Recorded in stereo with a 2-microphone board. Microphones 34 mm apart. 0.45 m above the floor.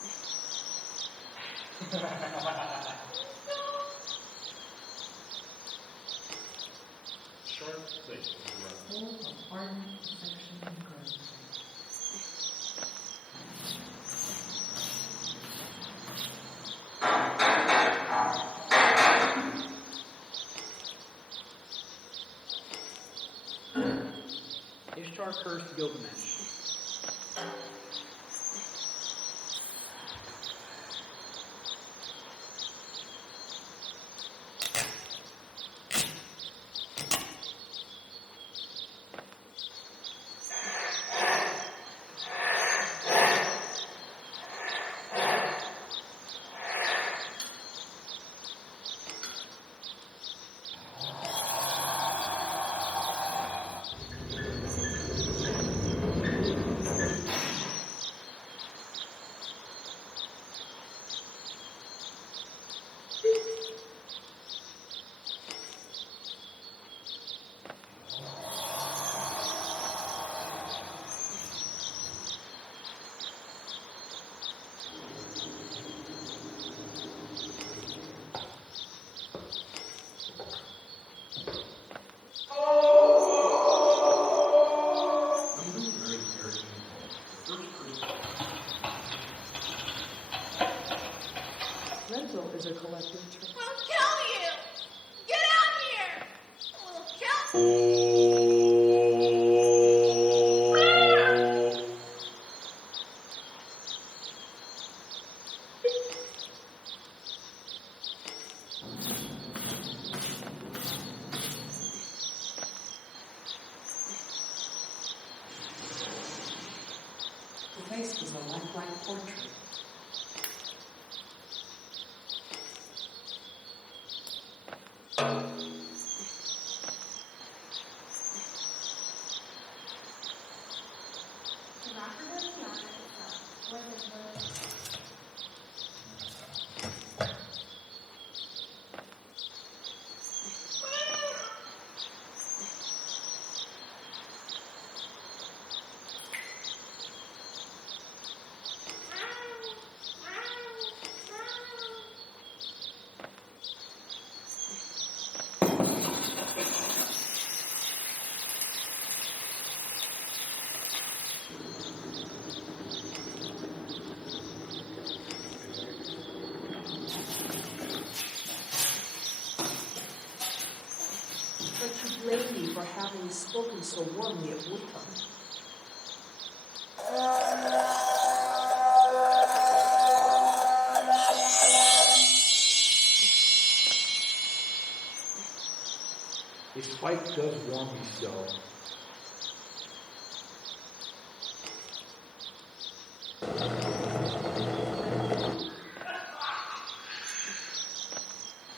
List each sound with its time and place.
1.4 s laughter: 45° left (ahead or behind), 1.0 m
3.1 s crying: 60° left (ahead or behind), 1.3 m
7.4 s a man speaking: 5° right (ahead or behind), 1.7 m
8.9 s a woman speaking: 65° right (ahead or behind), 2.5 m
13.3 s footsteps: 40° right (ahead or behind), 3.5 m; by 16.7 s 40° left (ahead or behind), 3 m
17.0 s hammering: 5° left (ahead or behind), 3.5 m
19.3 s hammering: 30° left (ahead or behind), 1.6 m
25.0 s a man speaking: 30° right (ahead or behind), 0.8 m
27.4 s a snare drum: 55° right (ahead or behind), 4 m
29.5 s whispering: 35° left (ahead or behind), 2 m
34.6 s tearing paper: 20° left (ahead or behind), 0.7 m
40.5 s breathing: 85° left, 2.5 m
47.4 s a bell: 30° right (ahead or behind), 2.5 m
50.7 s a sliding door: 50° right (ahead or behind), 1.1 m
53.9 s a sliding door: 35° left (ahead or behind), 0.8 m
57.2 s an explosion: 40° right (ahead or behind), 3.5 m
63.2 s a cowbell: 50° left (ahead or behind), 2.5 m
67.9 s a sliding door: 50° right (ahead or behind), 4 m
74.9 s boiling: 40° left (ahead or behind), 3 m
78.3 s footsteps: 60° right (ahead or behind), 1.5 m; by 81.6 s 50° right (ahead or behind), 4.5 m
82.5 s a scream: 25° left (ahead or behind), 1.5 m
85.5 s a man speaking: 60° right (ahead or behind), 2.5 m
88.0 s a bird: 35° right (ahead or behind), 1.2 m
92.1 s a woman speaking: 25° left (ahead or behind), 0.8 m
93.6 s a shout: 20° left (ahead or behind), 0.8 m
97.5 s singing: 10° right (ahead or behind), 1.4 m
100.7 s a cat meowing: 40° right (ahead or behind), 0.7 m
105.8 s a cowbell: 50° right (ahead or behind), 0.8 m
108.8 s footsteps: 45° right (ahead or behind), 1.1 m; by 111.8 s 15° right (ahead or behind), 2.5 m
115.4 s an explosion: 25° left (ahead or behind), 1.3 m
117.8 s a woman speaking: 5° right (ahead or behind), 2.5 m
120.4 s a pop: 35° right (ahead or behind), 0.6 m
125.2 s a snare drum: 15° left (ahead or behind), 0.9 m
131.8 s a woman speaking: 65° right (ahead or behind), 2.5 m
134.3 s a drawer: 15° left (ahead or behind), 0.7 m
140.8 s a cat meowing: 70° left (ahead or behind), 1.1 m
146.2 s dripping: 25° right (ahead or behind), 2 m
149.0 s a cat meowing: 75° right (ahead or behind), 2 m
155.6 s writing: 40° left (ahead or behind), 1.4 m
157.1 s frying: 65° left (ahead or behind), 1.8 m
161.5 s boiling: 25° left (ahead or behind), 1.0 m
167.1 s running footsteps: 5° left (ahead or behind), 3.5 m; by 172.8 s 25° right (ahead or behind), 6.5 m
171.8 s a woman speaking: centre (ahead or behind), 1.1 m
177.0 s a blender: 10° left (ahead or behind), 0.7 m
181.2 s a chime: 5° right (ahead or behind), 2 m
186.8 s a man speaking: 30° left (ahead or behind), 0.9 m
193.4 s boiling: 10° left (ahead or behind), 0.7 m
195.7 s a cough: 10° right (ahead or behind), 2.5 m